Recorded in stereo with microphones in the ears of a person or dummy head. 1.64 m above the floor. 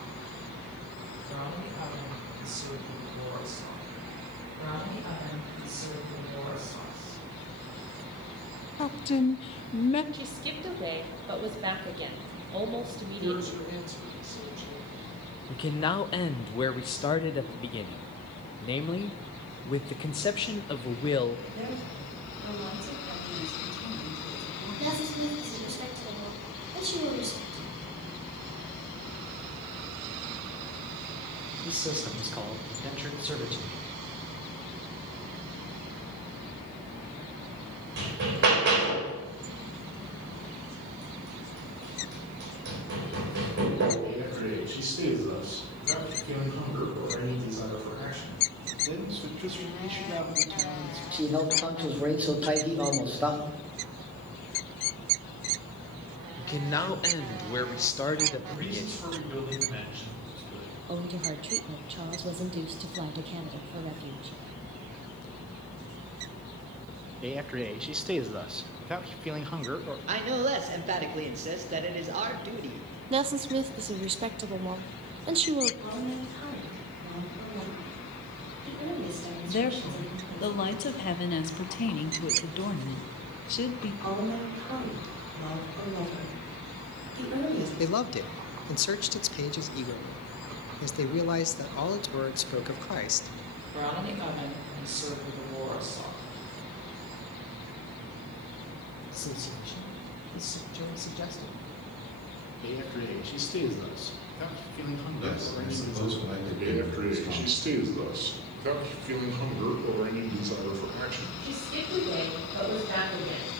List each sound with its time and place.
1.3 s a woman speaking: 50° right (ahead or behind), 6.5 m; by 3.9 s 80° right, 5 m
4.6 s a woman speaking: 85° right, 5.5 m
8.8 s a woman speaking: 30° left (ahead or behind), 0.6 m
10.1 s a woman speaking: 25° right (ahead or behind), 1.9 m
13.2 s a woman speaking: 65° right (ahead or behind), 7.5 m
15.5 s a man speaking: 20° left (ahead or behind), 0.5 m
21.5 s a woman speaking: 55° right (ahead or behind), 8 m
24.8 s a woman speaking: 30° right (ahead or behind), 4.5 m
31.6 s a man speaking: 5° right (ahead or behind), 2 m
38.0 s hammering: 60° right (ahead or behind), 4.5 m
44.0 s a man speaking: 65° right (ahead or behind), 5.5 m
48.8 s a man speaking: 35° right (ahead or behind), 3.5 m
51.1 s a man speaking: 5° right (ahead or behind), 2.5 m
56.4 s a man speaking: 15° left (ahead or behind), 1.1 m
58.5 s a man speaking: 10° right (ahead or behind), 5 m
60.9 s a woman speaking: 30° right (ahead or behind), 0.8 m
67.2 s a man speaking: 5° right (ahead or behind), 0.6 m
70.1 s a man speaking: 40° right (ahead or behind), 1.1 m
73.1 s a woman speaking: 30° right (ahead or behind), 0.7 m
75.8 s a woman speaking: 40° right (ahead or behind), 6.5 m
79.5 s a woman speaking: 45° left (ahead or behind), 1.3 m
84.0 s a woman speaking: 80° right, 5.5 m
87.8 s a man speaking: 80° left, 0.8 m
93.7 s a woman speaking: 35° right (ahead or behind), 3 m
99.1 s a man speaking: 75° left (ahead or behind), 1.3 m
102.6 s a man speaking: 70° left (ahead or behind), 2.5 m
105.2 s a man speaking: 30° right (ahead or behind), 7 m
106.6 s a man speaking: 50° right (ahead or behind), 3.5 m
111.4 s a woman speaking: 55° right (ahead or behind), 5 m